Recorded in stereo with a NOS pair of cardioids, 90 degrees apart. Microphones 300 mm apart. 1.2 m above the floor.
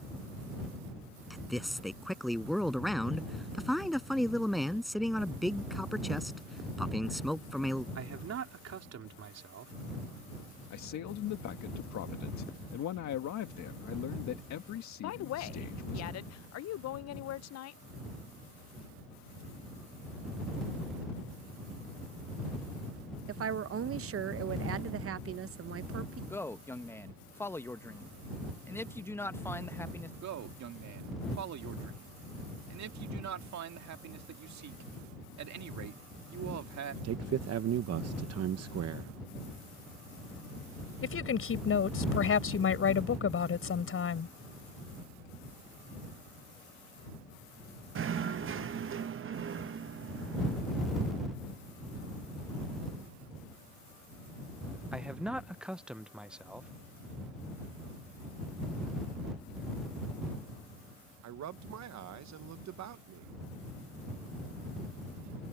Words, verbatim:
At this, they quickly whirled around to find a funny little man sitting on a big copper chest, puffing smoke from a... I have not accustomed myself. I sailed in the packet to Providence, and when I arrived there, I learned that every scene By the way, stage was... he added, are you going anywhere tonight? If I were only sure it would add to the happiness of my poor people. Go, young man, follow your dream. And if you do not find the happiness... Go, young man, follow your dream. And if you do not find the happiness that you seek, at any rate, you will have had... Take Fifth Avenue bus to Times Square. If you can keep notes, perhaps you might write a book about it sometime. I have not accustomed myself. I rubbed my eyes and looked about me.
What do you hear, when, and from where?
1.3 s a man speaking: straight ahead
8.0 s a man speaking: 55° right
10.7 s a man speaking: 70° left
15.0 s a woman speaking: 60° left
23.3 s a woman speaking: 50° right
26.3 s a man speaking: 10° left
30.2 s a man speaking: 65° right
37.0 s a man speaking: 55° right
41.0 s a woman speaking: 45° left
48.0 s knocking: 45° right
54.9 s a man speaking: 5° right
61.2 s a man speaking: 70° right